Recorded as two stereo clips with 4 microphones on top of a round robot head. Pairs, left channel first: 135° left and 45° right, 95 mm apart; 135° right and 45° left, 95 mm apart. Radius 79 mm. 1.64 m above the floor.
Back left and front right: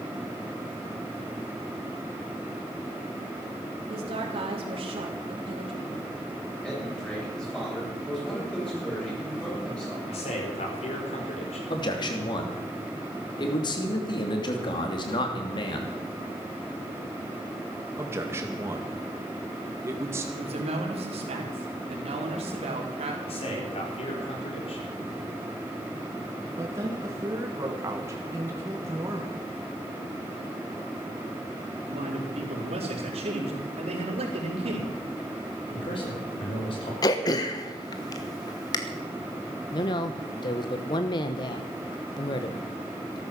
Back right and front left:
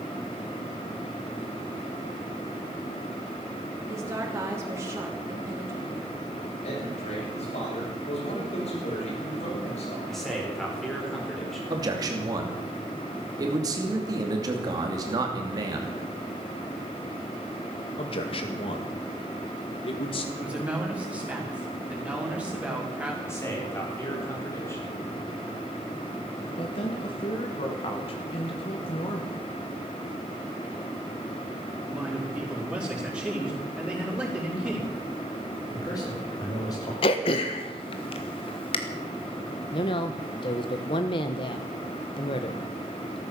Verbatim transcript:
His dark eyes were sharp and penetrating. Penetrating. His father was one who puts where he can devote himself and say without fear of contradiction. Objection one. It would seem that the image of God is not in man. Objection one. It would seem that no one is suspense, and no one is about to say without fear of contradiction. But then a third broke out and killed Norman. The mind of the people of Wessex had changed, and they had elected him king. Personally, I always talked about it. No, no, there was but one man there, the murderer.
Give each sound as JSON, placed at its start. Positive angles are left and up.
{"t": 3.9, "sound": "a woman speaking", "azimuth_deg": -20, "distance_m": 2.5}
{"t": 6.6, "sound": "a man speaking", "azimuth_deg": -140, "distance_m": 7.0}
{"t": 10.1, "sound": "a man speaking", "azimuth_deg": 135, "distance_m": 5.0}
{"t": 11.7, "sound": "a man speaking", "azimuth_deg": 95, "distance_m": 2.5}
{"t": 18.0, "sound": "a man speaking", "azimuth_deg": -105, "distance_m": 2.0}
{"t": 20.4, "sound": "a woman speaking", "azimuth_deg": -35, "distance_m": 3.5}
{"t": 23.2, "sound": "a man speaking", "azimuth_deg": 160, "distance_m": 5.0}
{"t": 26.6, "sound": "a woman speaking", "azimuth_deg": -105, "distance_m": 1.5}
{"t": 31.9, "sound": "a man speaking", "azimuth_deg": -35, "distance_m": 4.5}
{"t": 35.7, "sound": "a man speaking", "azimuth_deg": 170, "distance_m": 5.5}
{"t": 37.0, "sound": "throat clearing", "azimuth_deg": -170, "distance_m": 1.1}
{"t": 39.7, "sound": "a woman speaking", "azimuth_deg": -175, "distance_m": 1.1}